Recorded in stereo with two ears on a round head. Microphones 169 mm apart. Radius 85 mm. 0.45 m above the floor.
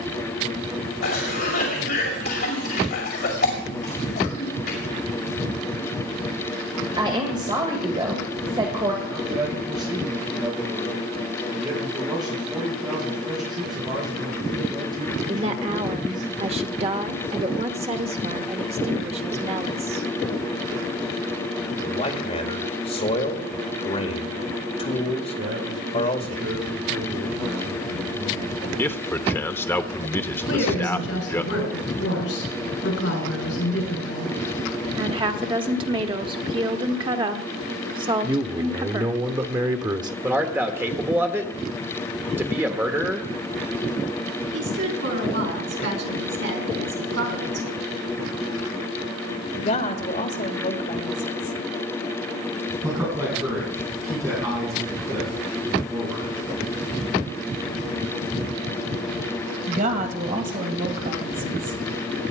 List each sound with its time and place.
1.0 s a cough: 55° left (ahead or behind), 2 m
7.0 s a woman speaking: 25° right (ahead or behind), 1.7 m
9.0 s a man speaking: 20° right (ahead or behind), 6.5 m
15.3 s a woman speaking: 35° right (ahead or behind), 1.0 m
21.8 s a man speaking: 35° left (ahead or behind), 2.0 m
25.4 s a man speaking: 75° right (ahead or behind), 6 m
28.8 s a man speaking: 10° left (ahead or behind), 0.9 m
30.4 s a woman speaking: 70° left (ahead or behind), 6.5 m
35.0 s a woman speaking: 25° right (ahead or behind), 1.0 m
38.2 s a man speaking: 20° right (ahead or behind), 0.8 m
40.2 s a man speaking: 10° right (ahead or behind), 1.3 m
44.5 s a woman speaking: 70° right (ahead or behind), 4 m
49.5 s a woman speaking: 40° left (ahead or behind), 1.8 m
52.8 s a man speaking: 15° right (ahead or behind), 4.5 m
59.7 s a woman speaking: 45° right (ahead or behind), 2.5 m